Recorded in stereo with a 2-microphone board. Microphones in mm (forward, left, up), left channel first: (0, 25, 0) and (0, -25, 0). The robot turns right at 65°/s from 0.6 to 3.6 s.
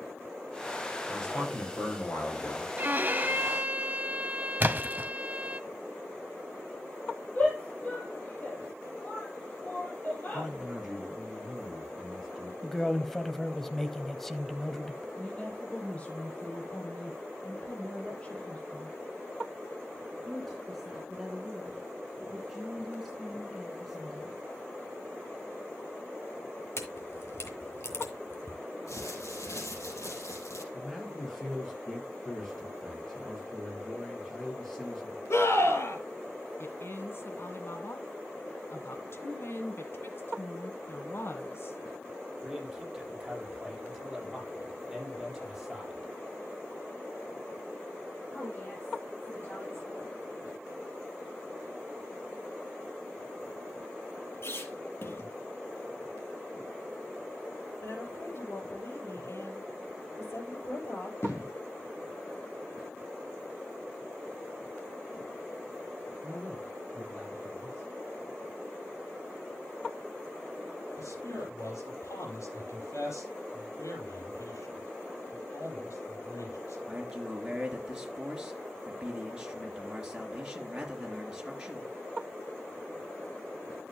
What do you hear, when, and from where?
1.1 s a man speaking: 5° left, 4.5 m; by 2.7 s 110° left, 4.5 m
2.8 s a violin: 100° right, 1.0 m; by 5.6 s 50° right, 1.0 m
4.6 s a splash: 40° right (ahead or behind), 0.8 m
7.3 s a shout: 30° left (ahead or behind), 6 m
10.3 s a man speaking: 5° right (ahead or behind), 2.5 m
12.6 s a man speaking: 5° left (ahead or behind), 1.0 m
15.2 s a woman speaking: 20° left (ahead or behind), 7 m
20.2 s a woman speaking: 5° right (ahead or behind), 3 m
26.8 s a camera shutter: 60° left (ahead or behind), 2.5 m
28.9 s crumpling: 80° left, 4.5 m
30.7 s a man speaking: 5° left (ahead or behind), 5 m
35.3 s a scream: 65° left (ahead or behind), 3.5 m
36.6 s a woman speaking: 50° left (ahead or behind), 2 m
42.4 s a man speaking: 5° right (ahead or behind), 7 m
48.3 s a woman speaking: 35° left (ahead or behind), 6.5 m
54.4 s a squeak: 55° left (ahead or behind), 2.5 m
57.8 s a woman speaking: 55° left (ahead or behind), 6.5 m
61.2 s an explosion: 50° left (ahead or behind), 5 m
66.2 s a man speaking: 20° left (ahead or behind), 5 m
71.0 s a man speaking: 80° left, 6 m
76.9 s a man speaking: 15° right (ahead or behind), 3.5 m